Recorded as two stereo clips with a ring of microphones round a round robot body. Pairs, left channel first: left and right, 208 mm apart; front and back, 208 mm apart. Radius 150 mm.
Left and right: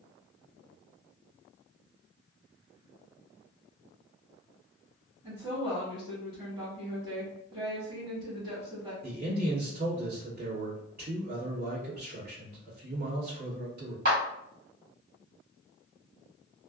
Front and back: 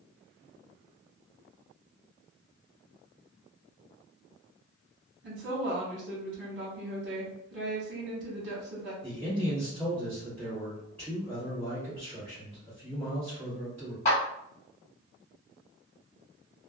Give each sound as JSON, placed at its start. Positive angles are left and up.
{"t": 5.2, "sound": "a woman speaking", "azimuth_deg": -160, "distance_m": 1.0}
{"t": 9.0, "sound": "a man speaking", "azimuth_deg": -80, "distance_m": 1.1}
{"t": 14.1, "sound": "a clap", "azimuth_deg": -80, "distance_m": 1.5}